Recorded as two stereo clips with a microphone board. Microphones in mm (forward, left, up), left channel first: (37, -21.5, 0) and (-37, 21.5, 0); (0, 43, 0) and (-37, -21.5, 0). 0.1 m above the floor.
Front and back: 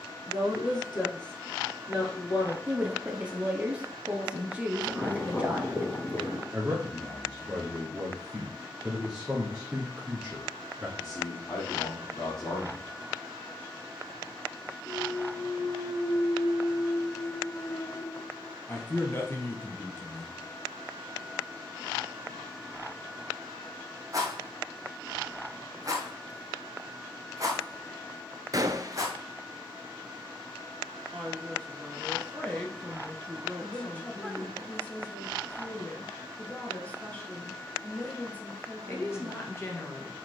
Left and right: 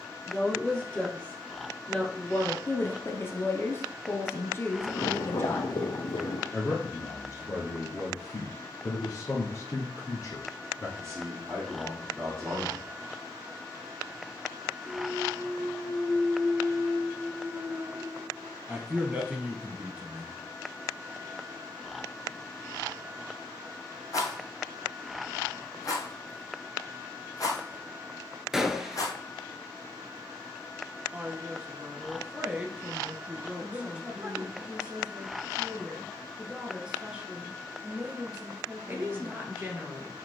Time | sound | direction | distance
0.3 | a woman speaking | 15° right | 2 m
2.7 | a woman speaking | 85° left | 1.2 m
4.9 | boiling | 40° left | 1.5 m
6.5 | a man speaking | 75° left | 1.8 m
11.0 | a man speaking | 70° right | 3 m
14.9 | a clunk | 70° right | 0.5 m
18.7 | a man speaking | 60° right | 1.3 m
24.1 | a rattle | 100° left | 1.9 m
28.5 | a gunshot | 155° left | 0.6 m
31.1 | a woman speaking | 85° right | 1.1 m
33.6 | a woman speaking | 70° right | 1.3 m
38.9 | a woman speaking | 70° right | 1.7 m